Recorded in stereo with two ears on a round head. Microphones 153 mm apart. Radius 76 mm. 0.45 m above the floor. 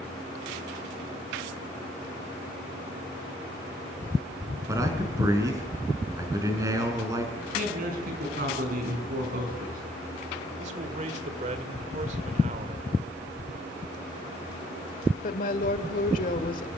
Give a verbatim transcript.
But I could breathe. I could inhale like... Can't nurse people properly in four poses. This will raise the bread in the course of an hour. But my Lord Hojo was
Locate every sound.
4.7 s a man speaking: 20° right (ahead or behind), 4 m
7.4 s a man speaking: 55° right (ahead or behind), 6 m
10.6 s a man speaking: 45° right (ahead or behind), 1.7 m
15.2 s a woman speaking: 50° left (ahead or behind), 1.7 m